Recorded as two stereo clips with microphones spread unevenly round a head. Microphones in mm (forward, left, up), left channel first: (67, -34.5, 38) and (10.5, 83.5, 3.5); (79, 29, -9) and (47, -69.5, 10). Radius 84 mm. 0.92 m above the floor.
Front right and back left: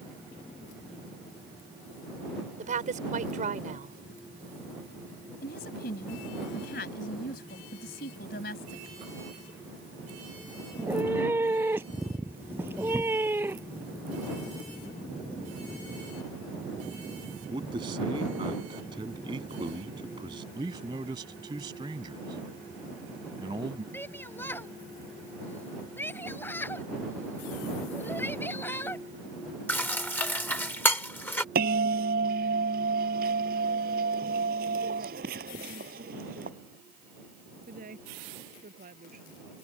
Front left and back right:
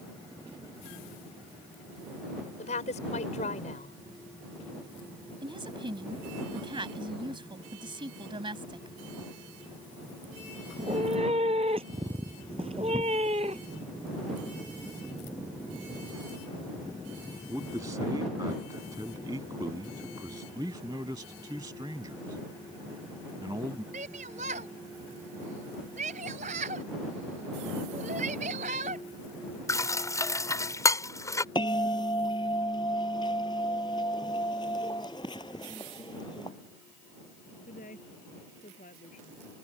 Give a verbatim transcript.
The path is quite dry now. In his opinion, the cat is a useful but deceitful domestic. Would the same act tend equally to Leaf noticed two strangers. An old... Leave me alone! Leave me alone! Leave me alone! Today,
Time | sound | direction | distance
2.6 | a woman speaking | 95° left | ?
5.4 | a woman speaking | 70° right | ?
10.7 | a cat meowing | 165° right | ?
17.5 | a man speaking | straight behind | ?
20.6 | a man speaking | 175° right | ?
23.9 | a shout | 140° right | ?
29.7 | dishes clattering | 10° left | ?
31.6 | a bell | 140° left | ?
37.7 | a woman speaking | 100° left | ?